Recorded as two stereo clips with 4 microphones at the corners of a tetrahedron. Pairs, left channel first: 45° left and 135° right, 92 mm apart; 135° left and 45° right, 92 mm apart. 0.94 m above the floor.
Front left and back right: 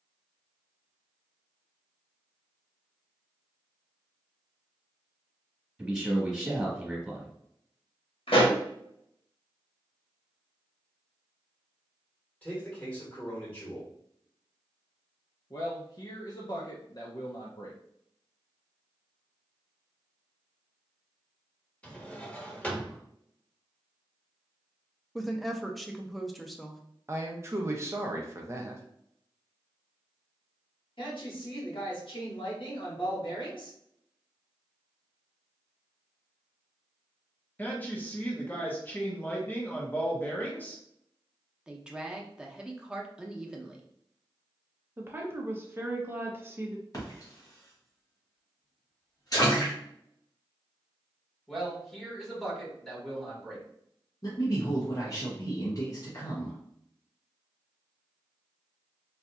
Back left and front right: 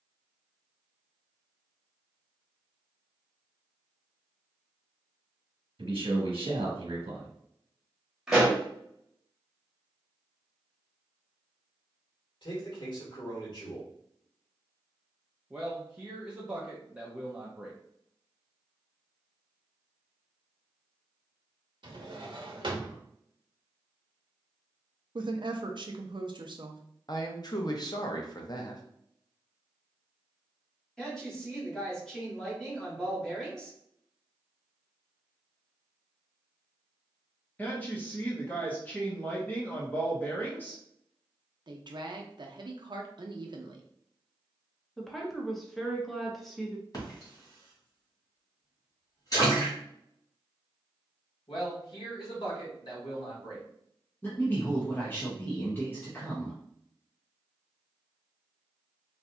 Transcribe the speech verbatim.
To be sure we shall, he replied. Take the case of Corona Jewel. Well, here is a bucket that will not break. With an effort, she composed herself. I am truly sorry for that. Can't you see the guy's chain lightning on ball bearings? Can't you see the guy's chain lightning on ball bearings? They dragged the heavy cart unevenly. The piper was very glad to see the... Well, here is a bucket that will not break. Let me behold what I shall be in days to come.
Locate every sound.
5.8 s a man speaking: 60° right, 1.1 m
8.3 s a pop: 40° left, 1.4 m
12.4 s a man speaking: 115° left, 1.7 m
15.5 s a man speaking: 30° left, 0.6 m
21.8 s a drawer: 30° right, 0.8 m
25.1 s a woman speaking: 45° right, 0.5 m
27.1 s a man speaking: 170° left, 0.7 m
31.0 s a woman speaking: 55° left, 1.7 m
37.6 s a woman speaking: 95° left, 0.8 m
41.7 s a woman speaking: 55° right, 0.7 m
45.0 s a woman speaking: 140° right, 0.6 m
46.9 s a splash: 90° left, 1.8 m
51.5 s a man speaking: 130° left, 1.7 m
54.2 s a man speaking: 75° left, 0.9 m